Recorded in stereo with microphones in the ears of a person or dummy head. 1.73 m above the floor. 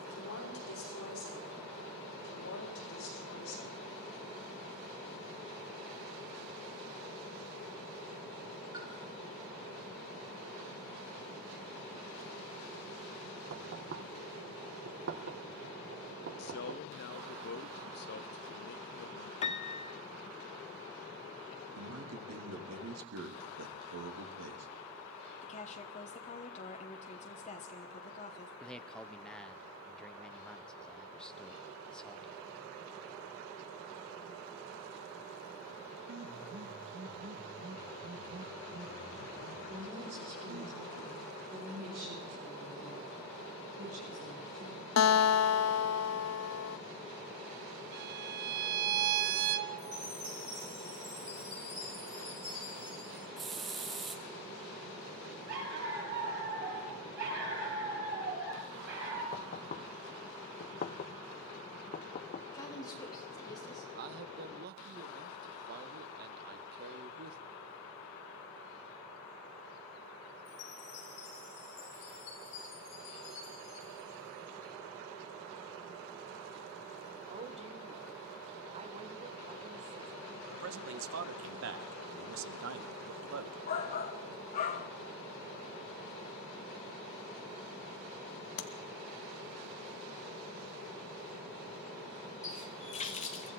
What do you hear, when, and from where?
0.1 s a woman speaking: 75° left (ahead or behind), 5.5 m
2.2 s a woman speaking: 70° left (ahead or behind), 6.5 m
8.7 s a pop: 20° right (ahead or behind), 4.5 m
13.5 s knocking: 50° right (ahead or behind), 1.0 m
16.4 s a man speaking: 55° left (ahead or behind), 0.9 m
19.4 s a piano: 40° left (ahead or behind), 0.6 m
21.8 s a man speaking: 85° right, 2.5 m
25.4 s a woman speaking: 35° left (ahead or behind), 1.1 m
28.6 s a man speaking: centre (ahead or behind), 0.8 m
36.1 s a piano: 55° right (ahead or behind), 1.8 m
39.7 s a woman speaking: 50° right (ahead or behind), 6.5 m
45.0 s a guitar: 75° left (ahead or behind), 0.5 m
47.9 s a violin: 50° right (ahead or behind), 0.5 m
49.8 s a chime: 25° left (ahead or behind), 4.5 m
53.4 s a hiss: centre (ahead or behind), 0.8 m
55.5 s a dog barking: 70° right (ahead or behind), 5.5 m
59.3 s knocking: 40° left (ahead or behind), 0.7 m
62.5 s a woman speaking: 25° left (ahead or behind), 3 m
64.0 s a man speaking: 55° right (ahead or behind), 1.0 m
70.5 s a chime: 65° left (ahead or behind), 3.5 m
77.3 s a woman speaking: 30° right (ahead or behind), 1.3 m
80.5 s a man speaking: 70° right (ahead or behind), 1.0 m
83.7 s a shout: 50° left (ahead or behind), 2 m
88.6 s tapping: 65° left (ahead or behind), 0.9 m
92.4 s a running tap: 40° left (ahead or behind), 1.2 m